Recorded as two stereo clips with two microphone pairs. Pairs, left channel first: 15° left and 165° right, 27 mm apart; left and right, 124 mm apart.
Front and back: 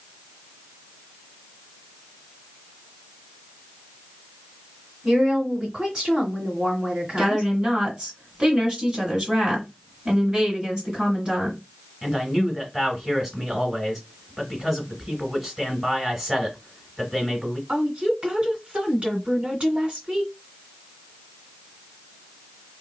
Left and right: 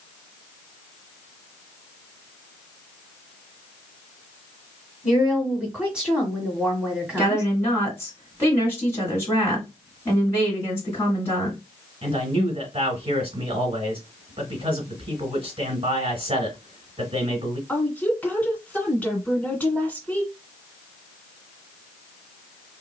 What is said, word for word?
Muriel will be quite strong when the warm weather comes. Gathered in knots, they nursed each other's wrath, and inveighed against the commandant. And I knew that thou hearest me always, but because of the people which stand by I said it, that they may believe. Oh, you god of thunder, Bruno de Masseville!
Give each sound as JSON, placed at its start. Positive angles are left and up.
{"t": 5.0, "sound": "a woman speaking", "azimuth_deg": -165, "distance_m": 1.8}
{"t": 7.2, "sound": "a woman speaking", "azimuth_deg": 155, "distance_m": 1.8}
{"t": 12.0, "sound": "a man speaking", "azimuth_deg": -90, "distance_m": 1.4}
{"t": 17.7, "sound": "a woman speaking", "azimuth_deg": 165, "distance_m": 2.0}